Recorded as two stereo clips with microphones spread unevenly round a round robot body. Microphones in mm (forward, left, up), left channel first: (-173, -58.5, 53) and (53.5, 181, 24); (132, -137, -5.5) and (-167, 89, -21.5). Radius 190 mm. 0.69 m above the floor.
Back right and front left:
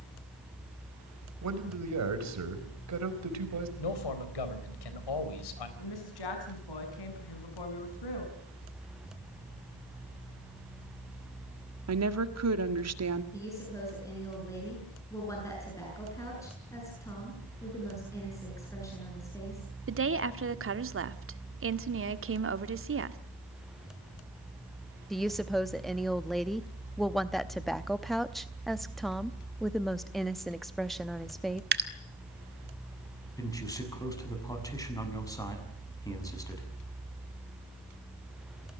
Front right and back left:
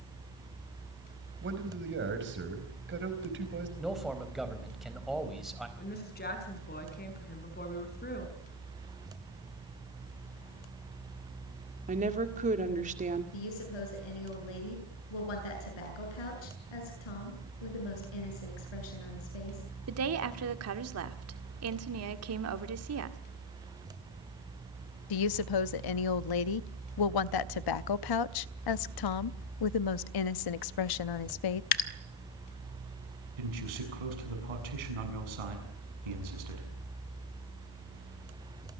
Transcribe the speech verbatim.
When will you add, sir? Garoto tipo. No form of government can always... And Missus Jackson's boy came for him before we were through. I never could understand. Do you suppose that any old lady will want that tobacco pouch? Asked Tom, with the most innocent expression on his face. The day after the Cutters left, Antonia came over to see us. Do you suppose that any old lady will want that tobacco pouch? Asked Tom, with the most innocent expression on his face. Didn't you sit close to the partition on your side? He insisted.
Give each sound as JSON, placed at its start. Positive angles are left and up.
{"t": 1.4, "sound": "a man speaking", "azimuth_deg": 80, "distance_m": 4.5}
{"t": 3.8, "sound": "a man speaking", "azimuth_deg": -130, "distance_m": 4.0}
{"t": 5.8, "sound": "a woman speaking", "azimuth_deg": -105, "distance_m": 6.0}
{"t": 11.9, "sound": "a woman speaking", "azimuth_deg": 75, "distance_m": 1.9}
{"t": 13.3, "sound": "a woman speaking", "azimuth_deg": -50, "distance_m": 7.5}
{"t": 19.9, "sound": "a woman speaking", "azimuth_deg": 95, "distance_m": 1.7}
{"t": 25.1, "sound": "a woman speaking", "azimuth_deg": -40, "distance_m": 0.7}
{"t": 31.7, "sound": "dripping", "azimuth_deg": -10, "distance_m": 1.3}
{"t": 33.4, "sound": "a man speaking", "azimuth_deg": 145, "distance_m": 7.0}